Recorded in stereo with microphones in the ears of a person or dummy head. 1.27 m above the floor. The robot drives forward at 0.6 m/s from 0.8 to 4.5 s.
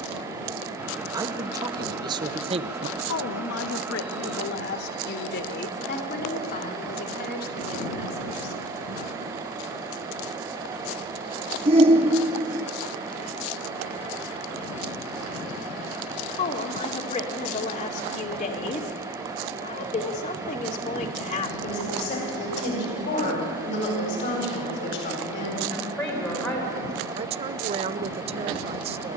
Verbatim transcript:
I've been talking to Miss Overthink. Oh, my friend for the last few days. Edward McClellan declares the winner as host. Poem I have written in the last few days. That something is going to happen. This is a sensitive tinge of horror in the local stone has switched on, and I'm afraid you're right. I turned around with a terrified stare.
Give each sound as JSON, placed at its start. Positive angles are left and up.
{"t": 1.1, "sound": "a man speaking", "side_deg": -15, "distance_m": 1.7}
{"t": 3.0, "sound": "a woman speaking", "side_deg": 80, "distance_m": 1.0}
{"t": 5.8, "sound": "a woman speaking", "side_deg": 45, "distance_m": 2.5}
{"t": 11.7, "sound": "a shout", "side_deg": -35, "distance_m": 0.8}
{"t": 16.3, "sound": "a woman speaking", "side_deg": 30, "distance_m": 2.0}
{"t": 21.6, "sound": "a woman speaking", "side_deg": 35, "distance_m": 7.5}
{"t": 25.7, "sound": "a woman speaking", "side_deg": -5, "distance_m": 4.5}
{"t": 27.1, "sound": "a woman speaking", "side_deg": -30, "distance_m": 0.7}